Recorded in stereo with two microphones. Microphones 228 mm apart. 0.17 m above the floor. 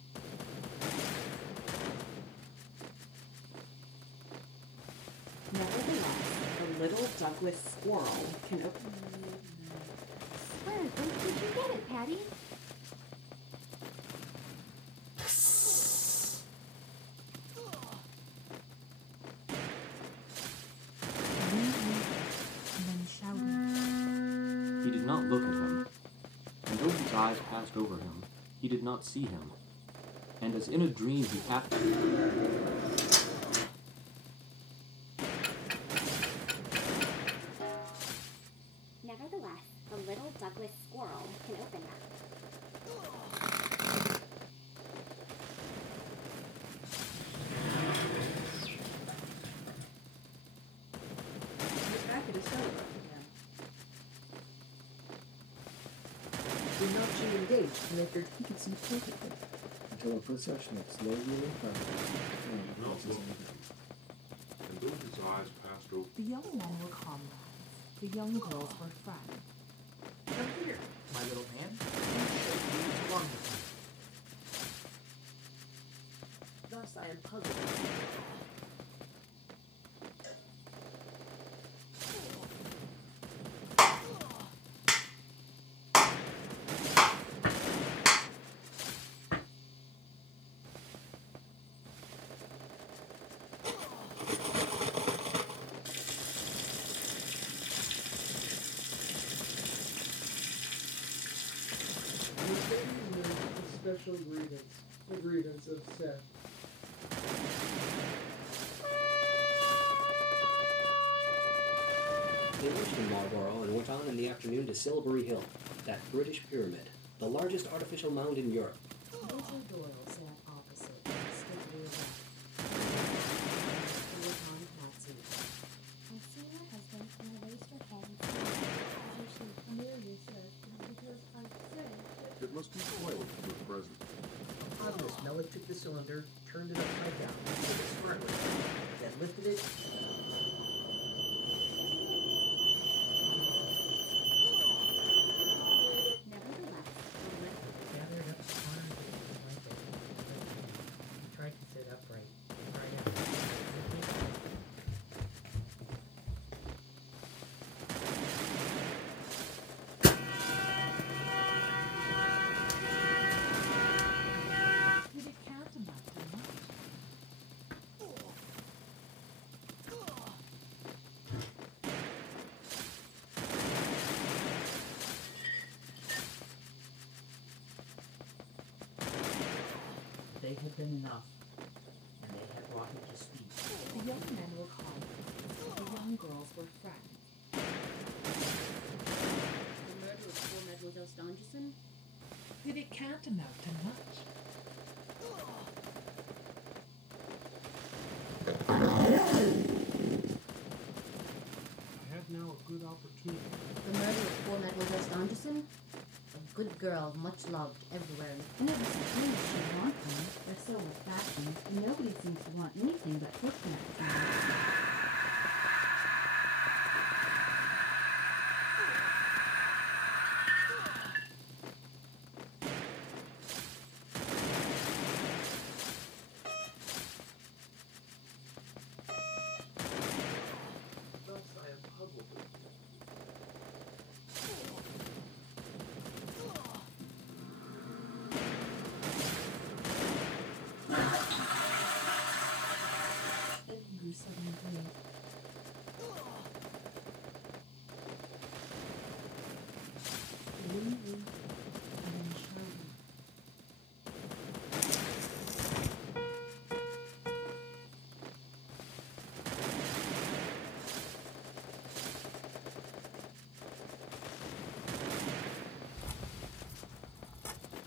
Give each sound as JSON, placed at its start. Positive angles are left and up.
{"t": 5.5, "sound": "a woman speaking", "side_deg": 65, "distance_m": 3.0}
{"t": 8.8, "sound": "whispering", "side_deg": 60, "distance_m": 3.5}
{"t": 10.7, "sound": "a woman speaking", "side_deg": -20, "distance_m": 1.1}
{"t": 15.2, "sound": "a hiss", "side_deg": -5, "distance_m": 3.0}
{"t": 21.4, "sound": "a woman speaking", "side_deg": 15, "distance_m": 1.2}
{"t": 23.3, "sound": "a flute", "side_deg": 80, "distance_m": 7.0}
{"t": 24.8, "sound": "a man speaking", "side_deg": -20, "distance_m": 1.0}
{"t": 31.7, "sound": "a door slam", "side_deg": 55, "distance_m": 5.0}
{"t": 35.4, "sound": "ticking", "side_deg": -5, "distance_m": 3.5}
{"t": 37.6, "sound": "a snare drum", "side_deg": 40, "distance_m": 2.0}
{"t": 39.0, "sound": "a woman speaking", "side_deg": 0, "distance_m": 3.0}
{"t": 43.3, "sound": "tearing paper", "side_deg": -15, "distance_m": 0.6}
{"t": 47.1, "sound": "a sliding door", "side_deg": 60, "distance_m": 5.0}
{"t": 51.9, "sound": "a woman speaking", "side_deg": 60, "distance_m": 2.5}
{"t": 56.8, "sound": "a man speaking", "side_deg": 65, "distance_m": 7.5}
{"t": 58.4, "sound": "a man speaking", "side_deg": 40, "distance_m": 3.5}
{"t": 62.5, "sound": "a man speaking", "side_deg": 65, "distance_m": 5.0}
{"t": 66.2, "sound": "a woman speaking", "side_deg": 15, "distance_m": 1.6}
{"t": 70.4, "sound": "a man speaking", "side_deg": -20, "distance_m": 1.5}
{"t": 76.7, "sound": "a man speaking", "side_deg": 20, "distance_m": 3.0}
{"t": 80.2, "sound": "a cowbell", "side_deg": 65, "distance_m": 2.0}
{"t": 83.8, "sound": "a clap", "side_deg": 0, "distance_m": 1.0}
{"t": 87.4, "sound": "a drawer", "side_deg": 75, "distance_m": 6.0}
{"t": 93.6, "sound": "cutlery clinking", "side_deg": -30, "distance_m": 0.7}
{"t": 95.8, "sound": "a running tap", "side_deg": 60, "distance_m": 1.5}
{"t": 102.4, "sound": "a woman speaking", "side_deg": 65, "distance_m": 3.0}
{"t": 108.8, "sound": "a trumpet", "side_deg": 25, "distance_m": 1.4}
{"t": 112.6, "sound": "a man speaking", "side_deg": 40, "distance_m": 4.0}
{"t": 119.2, "sound": "a woman speaking", "side_deg": 75, "distance_m": 6.5}
{"t": 126.1, "sound": "a woman speaking", "side_deg": 25, "distance_m": 4.0}
{"t": 129.7, "sound": "a woman speaking", "side_deg": 50, "distance_m": 3.5}
{"t": 132.4, "sound": "a man speaking", "side_deg": 20, "distance_m": 1.9}
{"t": 134.6, "sound": "a man speaking", "side_deg": 70, "distance_m": 7.0}
{"t": 139.8, "sound": "a fire alarm", "side_deg": 70, "distance_m": 7.5}
{"t": 146.2, "sound": "a woman speaking", "side_deg": 50, "distance_m": 2.5}
{"t": 147.6, "sound": "a man speaking", "side_deg": 70, "distance_m": 6.0}
{"t": 153.1, "sound": "running footsteps", "side_deg": 80, "distance_m": 1.1}
{"t": 160.0, "sound": "an alarm", "side_deg": 45, "distance_m": 1.8}
{"t": 165.1, "sound": "a woman speaking", "side_deg": -20, "distance_m": 1.4}
{"t": 167.7, "sound": "a drawer", "side_deg": 60, "distance_m": 1.2}
{"t": 171.3, "sound": "a whoosh", "side_deg": 70, "distance_m": 2.5}
{"t": 175.2, "sound": "a clink", "side_deg": 25, "distance_m": 2.5}
{"t": 180.3, "sound": "a man speaking", "side_deg": 75, "distance_m": 6.0}
{"t": 183.9, "sound": "a woman speaking", "side_deg": 45, "distance_m": 3.0}
{"t": 189.8, "sound": "a woman speaking", "side_deg": 50, "distance_m": 2.0}
{"t": 192.6, "sound": "a woman speaking", "side_deg": 35, "distance_m": 3.0}
{"t": 198.3, "sound": "a zipper", "side_deg": -75, "distance_m": 0.8}
{"t": 201.9, "sound": "a man speaking", "side_deg": -10, "distance_m": 2.5}
{"t": 203.8, "sound": "a woman speaking", "side_deg": 15, "distance_m": 2.5}
{"t": 208.6, "sound": "a woman speaking", "side_deg": 75, "distance_m": 5.0}
{"t": 214.0, "sound": "breathing", "side_deg": 55, "distance_m": 5.0}
{"t": 220.2, "sound": "a clink", "side_deg": -10, "distance_m": 1.8}
{"t": 226.4, "sound": "a doorbell", "side_deg": -25, "distance_m": 1.6}
{"t": 231.2, "sound": "a man speaking", "side_deg": 70, "distance_m": 6.0}
{"t": 236.9, "sound": "a microwave", "side_deg": 80, "distance_m": 8.0}
{"t": 240.9, "sound": "a toilet flushing", "side_deg": 70, "distance_m": 2.5}
{"t": 243.7, "sound": "a woman speaking", "side_deg": 75, "distance_m": 5.5}
{"t": 250.6, "sound": "a woman speaking", "side_deg": 65, "distance_m": 5.0}
{"t": 254.8, "sound": "tearing paper", "side_deg": 30, "distance_m": 0.5}
{"t": 256.1, "sound": "a piano", "side_deg": 10, "distance_m": 0.8}
{"t": 266.0, "sound": "keys jangling", "side_deg": 10, "distance_m": 0.9}